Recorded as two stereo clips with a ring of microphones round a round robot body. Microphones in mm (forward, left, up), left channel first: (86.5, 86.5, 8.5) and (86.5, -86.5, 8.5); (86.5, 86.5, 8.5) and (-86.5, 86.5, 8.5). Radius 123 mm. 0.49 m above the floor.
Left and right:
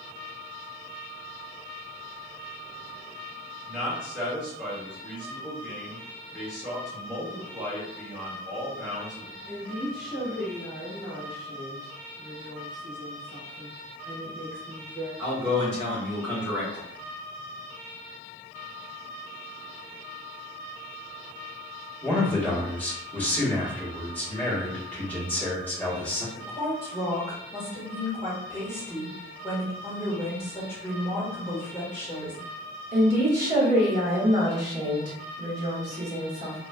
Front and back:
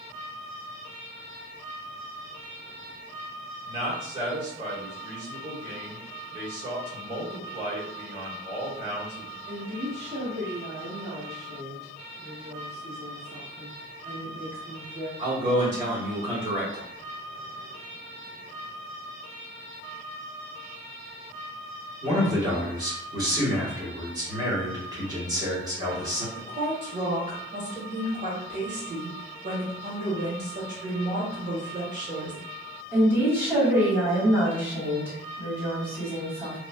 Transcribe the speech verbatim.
Not satisfied with reasonable gain, they sought to multiply it beyond all bounds. And these show that you are not ashamed. Rejoined Susan softly, and it makes me very... I'll go and tell him. You will come directly. One of the daughters was soon afterwards married to Genseric's eldest son. The quartz rock must have been quite tasty when it underwent such remarkable flexures. Indeed, Cherie, I am not ashamed, rejoined Susan softly.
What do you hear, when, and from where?
3.6 s a man speaking: 175° right, 1.4 m
9.5 s a woman speaking: 170° right, 1.0 m
15.2 s a man speaking: 175° left, 1.1 m
22.0 s a man speaking: 160° left, 1.1 m
26.4 s a woman speaking: 165° left, 1.4 m
32.9 s a woman speaking: 105° right, 1.5 m